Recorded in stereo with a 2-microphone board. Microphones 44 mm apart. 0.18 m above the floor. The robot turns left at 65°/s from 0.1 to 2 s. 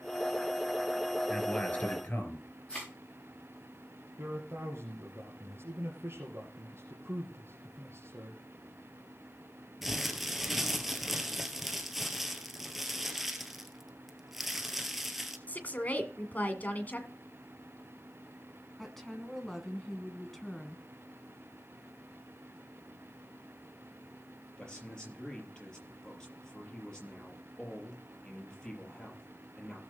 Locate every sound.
1.3 s a man speaking: straight behind, 3.5 m; by 2.5 s 130° left, 3.5 m
2.7 s a thud: 20° left (ahead or behind), 7.5 m
4.2 s a man speaking: 70° right (ahead or behind), 3 m
9.8 s crumpling: 5° right (ahead or behind), 1.5 m
15.5 s a woman speaking: 40° left (ahead or behind), 1.8 m
18.8 s a woman speaking: 5° left (ahead or behind), 1.7 m
24.6 s a man speaking: 20° left (ahead or behind), 4.5 m